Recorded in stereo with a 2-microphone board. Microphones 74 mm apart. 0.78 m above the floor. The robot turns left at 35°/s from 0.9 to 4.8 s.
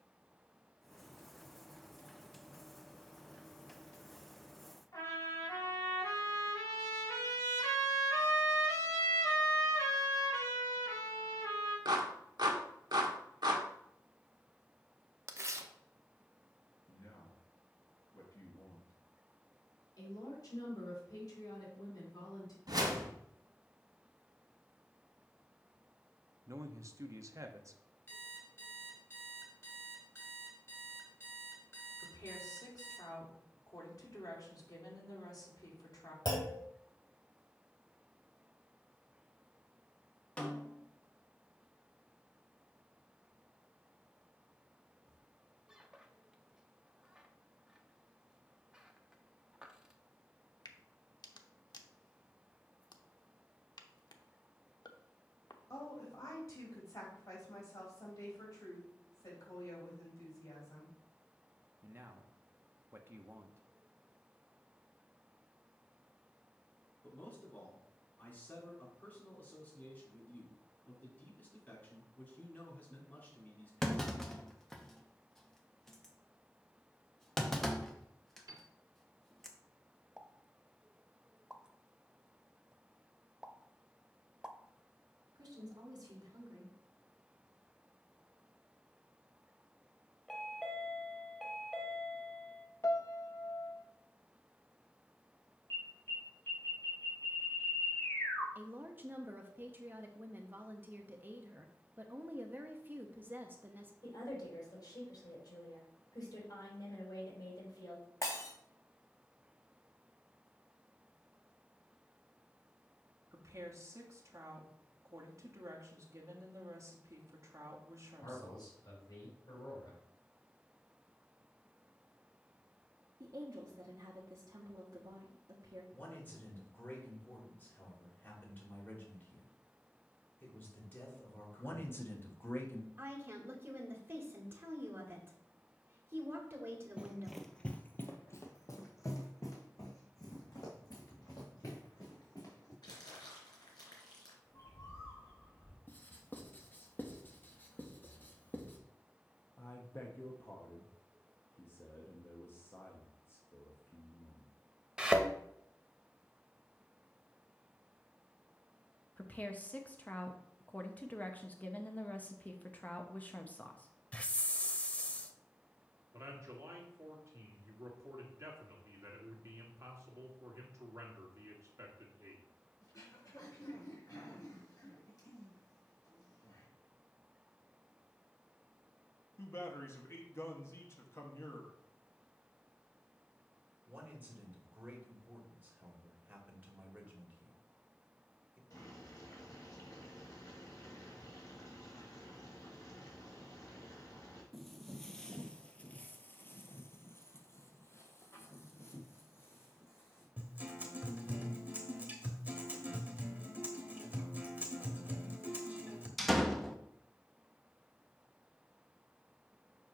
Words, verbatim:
A large number of patriotic women volunteer. Knowing his studious habits, prepare six trout according to directions given in the recipe for trout. Oh, if I too could sacrifice myself someday for truth, said Kolya with enthusiasm. Now, what do you want? But most of all, I sever a personal association with you, of the deepest affection, which you know has meant much to me these days. Christians always seemed hungry. A large number of patriotic women volunteered to aid her, but only a very few possessed the necessary. The other diggers looked sheepishly at Julia, who stood eyeing them in a way that made them feel prepare six trout according to directions given in the recipe for trout with shrimp sauce. Of the Aurora. The angels that inhabit this temple of the body appear. One incident of great importance, however, happened to my regiment here. It was the death of our colonel. One incident of great importance. I can't look you in the face and tell you of it. He walked away to the window. I beg your pardon, he said, and there was silence for a few moments. Prepare six trout according to directions given in the recipe for trout with shrimp sauce. But on July fourteenth, he reported definitely that it would be impossible for him to render the expected aid. Two batteries of eight guns each have come nearer. One incident of great importance, however, happened to my regiment here. It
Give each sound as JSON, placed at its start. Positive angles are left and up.
{"t": 4.9, "sound": "a trumpet", "side_deg": 55, "distance_m": 4.0}
{"t": 11.8, "sound": "a clap", "side_deg": -80, "distance_m": 1.2}
{"t": 15.3, "sound": "tearing paper", "side_deg": -45, "distance_m": 0.7}
{"t": 16.9, "sound": "a man speaking", "side_deg": 40, "distance_m": 4.0}
{"t": 20.0, "sound": "a woman speaking", "side_deg": 60, "distance_m": 3.0}
{"t": 22.7, "sound": "a whoosh", "side_deg": -75, "distance_m": 1.5}
{"t": 26.5, "sound": "a man speaking", "side_deg": -50, "distance_m": 0.7}
{"t": 28.1, "sound": "an alarm clock", "side_deg": 35, "distance_m": 3.0}
{"t": 32.0, "sound": "a woman speaking", "side_deg": 60, "distance_m": 2.5}
{"t": 36.2, "sound": "a clunk", "side_deg": 80, "distance_m": 1.6}
{"t": 40.4, "sound": "a snare drum", "side_deg": 15, "distance_m": 1.1}
{"t": 45.1, "sound": "a squeak", "side_deg": -10, "distance_m": 0.7}
{"t": 50.6, "sound": "a crack", "side_deg": 80, "distance_m": 0.7}
{"t": 55.7, "sound": "a woman speaking", "side_deg": 50, "distance_m": 3.5}
{"t": 61.8, "sound": "a man speaking", "side_deg": -35, "distance_m": 0.8}
{"t": 67.0, "sound": "a man speaking", "side_deg": 25, "distance_m": 2.5}
{"t": 73.8, "sound": "a clunk", "side_deg": 5, "distance_m": 0.9}
{"t": 78.5, "sound": "a piano", "side_deg": -60, "distance_m": 1.8}
{"t": 80.2, "sound": "a pop", "side_deg": -10, "distance_m": 0.6}
{"t": 85.3, "sound": "a woman speaking", "side_deg": -70, "distance_m": 2.5}
{"t": 90.3, "sound": "a chime", "side_deg": 0, "distance_m": 1.3}
{"t": 92.8, "sound": "a piano", "side_deg": 50, "distance_m": 0.7}
{"t": 95.7, "sound": "an alarm", "side_deg": 40, "distance_m": 3.5}
{"t": 98.5, "sound": "a woman speaking", "side_deg": -30, "distance_m": 0.7}
{"t": 104.0, "sound": "a woman speaking", "side_deg": 65, "distance_m": 3.5}
{"t": 108.2, "sound": "breaking glass", "side_deg": 45, "distance_m": 2.5}
{"t": 113.3, "sound": "a woman speaking", "side_deg": -50, "distance_m": 1.3}
{"t": 118.2, "sound": "a man speaking", "side_deg": 65, "distance_m": 3.5}
{"t": 123.2, "sound": "a woman speaking", "side_deg": -50, "distance_m": 1.3}
{"t": 125.9, "sound": "a man speaking", "side_deg": 25, "distance_m": 2.0}
{"t": 131.6, "sound": "a man speaking", "side_deg": 30, "distance_m": 1.1}
{"t": 133.0, "sound": "a woman speaking", "side_deg": -30, "distance_m": 2.0}
{"t": 137.0, "sound": "running footsteps", "side_deg": -15, "distance_m": 0.8}
{"t": 142.8, "sound": "crumpling", "side_deg": 80, "distance_m": 3.0}
{"t": 144.4, "sound": "a bird", "side_deg": 50, "distance_m": 4.0}
{"t": 145.9, "sound": "writing", "side_deg": 25, "distance_m": 1.0}
{"t": 149.6, "sound": "a man speaking", "side_deg": 30, "distance_m": 0.8}
{"t": 155.0, "sound": "a thud", "side_deg": -15, "distance_m": 0.8}
{"t": 159.2, "sound": "a woman speaking", "side_deg": 20, "distance_m": 0.7}
{"t": 164.1, "sound": "a hiss", "side_deg": 20, "distance_m": 0.5}
{"t": 166.1, "sound": "a man speaking", "side_deg": -45, "distance_m": 1.7}
{"t": 172.8, "sound": "throat clearing", "side_deg": 60, "distance_m": 3.5}
{"t": 179.4, "sound": "a man speaking", "side_deg": 40, "distance_m": 1.2}
{"t": 183.9, "sound": "a man speaking", "side_deg": -25, "distance_m": 1.7}
{"t": 188.7, "sound": "boiling", "side_deg": 50, "distance_m": 3.0}
{"t": 194.5, "sound": "footsteps", "side_deg": 0, "distance_m": 1.1}
{"t": 200.4, "sound": "a guitar", "side_deg": -25, "distance_m": 1.1}
{"t": 206.2, "sound": "a door slam", "side_deg": 0, "distance_m": 0.6}